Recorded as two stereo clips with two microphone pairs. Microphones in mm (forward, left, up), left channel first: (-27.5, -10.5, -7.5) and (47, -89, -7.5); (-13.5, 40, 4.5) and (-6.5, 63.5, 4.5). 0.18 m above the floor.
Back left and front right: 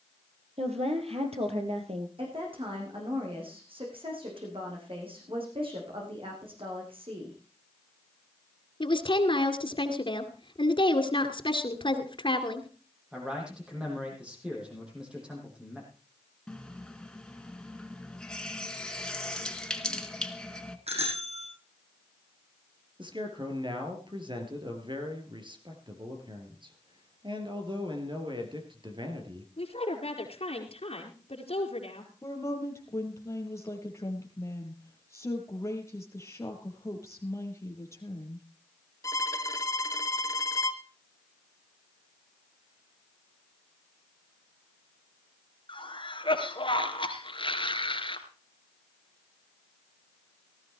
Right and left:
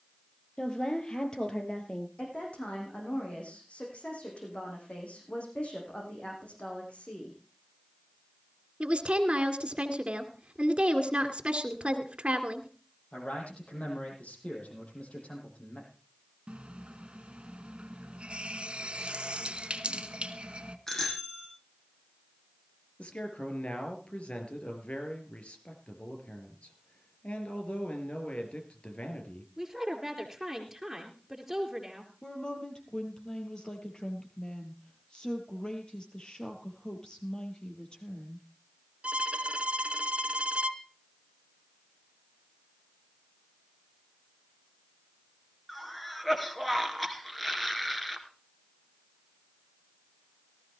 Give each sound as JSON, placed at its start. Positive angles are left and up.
{"t": 0.6, "sound": "a woman speaking", "azimuth_deg": -55, "distance_m": 3.5}
{"t": 2.2, "sound": "a woman speaking", "azimuth_deg": -80, "distance_m": 8.0}
{"t": 8.8, "sound": "a woman speaking", "azimuth_deg": 105, "distance_m": 2.0}
{"t": 13.1, "sound": "a man speaking", "azimuth_deg": -125, "distance_m": 8.5}
{"t": 16.5, "sound": "a running tap", "azimuth_deg": 50, "distance_m": 1.5}
{"t": 20.9, "sound": "a bicycle bell", "azimuth_deg": -35, "distance_m": 6.0}
{"t": 23.0, "sound": "a man speaking", "azimuth_deg": -85, "distance_m": 3.5}
{"t": 29.6, "sound": "a woman speaking", "azimuth_deg": 150, "distance_m": 4.5}
{"t": 32.2, "sound": "a woman speaking", "azimuth_deg": -165, "distance_m": 4.5}
{"t": 39.0, "sound": "a violin", "azimuth_deg": 80, "distance_m": 1.4}
{"t": 45.7, "sound": "a cough", "azimuth_deg": 165, "distance_m": 3.0}